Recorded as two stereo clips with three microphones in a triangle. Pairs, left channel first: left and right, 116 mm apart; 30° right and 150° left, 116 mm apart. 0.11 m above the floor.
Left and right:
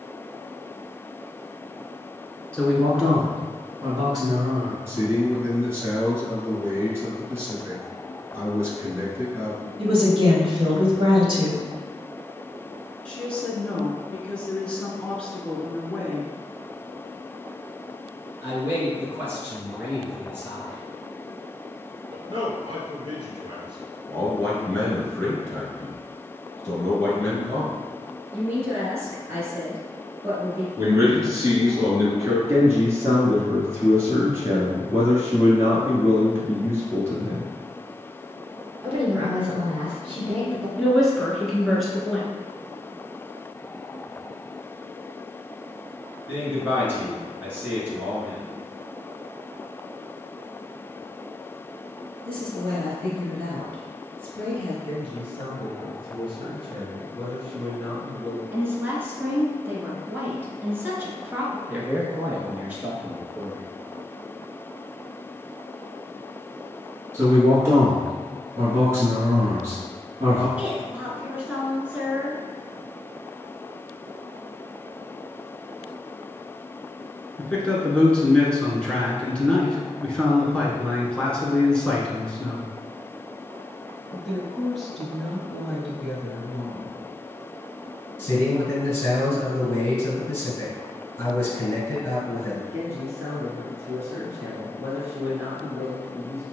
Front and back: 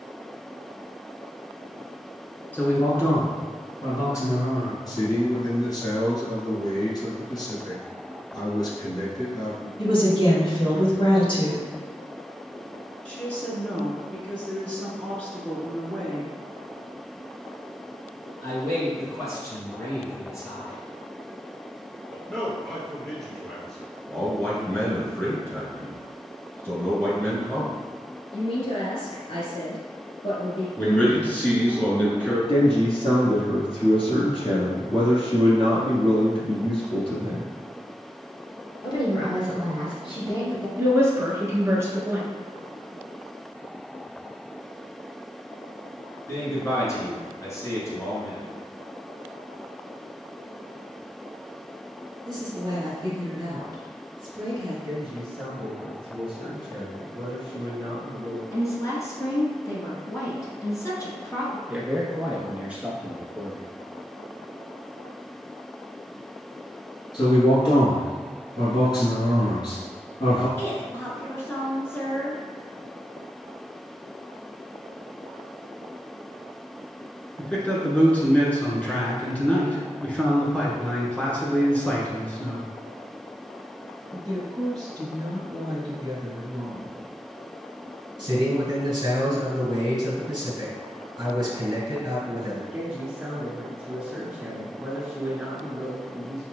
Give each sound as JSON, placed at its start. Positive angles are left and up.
{"t": 2.5, "sound": "a man speaking", "azimuth_deg": 25, "distance_m": 1.2}
{"t": 4.9, "sound": "a man speaking", "azimuth_deg": -40, "distance_m": 1.7}
{"t": 9.8, "sound": "a woman speaking", "azimuth_deg": -55, "distance_m": 1.9}
{"t": 13.1, "sound": "a woman speaking", "azimuth_deg": 25, "distance_m": 1.1}
{"t": 18.4, "sound": "a man speaking", "azimuth_deg": -45, "distance_m": 1.7}
{"t": 22.1, "sound": "a man speaking", "azimuth_deg": -115, "distance_m": 1.4}
{"t": 24.1, "sound": "a man speaking", "azimuth_deg": 25, "distance_m": 1.7}
{"t": 28.3, "sound": "a woman speaking", "azimuth_deg": -30, "distance_m": 1.8}
{"t": 30.8, "sound": "a man speaking", "azimuth_deg": -90, "distance_m": 1.5}
{"t": 32.5, "sound": "a man speaking", "azimuth_deg": -30, "distance_m": 1.6}
{"t": 38.8, "sound": "a woman speaking", "azimuth_deg": -60, "distance_m": 1.9}
{"t": 40.8, "sound": "a woman speaking", "azimuth_deg": 180, "distance_m": 1.4}
{"t": 46.3, "sound": "a man speaking", "azimuth_deg": -40, "distance_m": 1.5}
{"t": 52.2, "sound": "a woman speaking", "azimuth_deg": 160, "distance_m": 2.0}
{"t": 54.8, "sound": "a man speaking", "azimuth_deg": -65, "distance_m": 1.9}
{"t": 58.5, "sound": "a woman speaking", "azimuth_deg": -40, "distance_m": 1.2}
{"t": 61.7, "sound": "a man speaking", "azimuth_deg": -145, "distance_m": 1.1}
{"t": 67.1, "sound": "a man speaking", "azimuth_deg": -40, "distance_m": 1.3}
{"t": 70.6, "sound": "a woman speaking", "azimuth_deg": -40, "distance_m": 1.1}
{"t": 77.4, "sound": "a man speaking", "azimuth_deg": 25, "distance_m": 1.1}
{"t": 84.1, "sound": "a woman speaking", "azimuth_deg": 180, "distance_m": 1.7}
{"t": 88.2, "sound": "a man speaking", "azimuth_deg": 140, "distance_m": 1.9}
{"t": 92.7, "sound": "a man speaking", "azimuth_deg": -140, "distance_m": 1.7}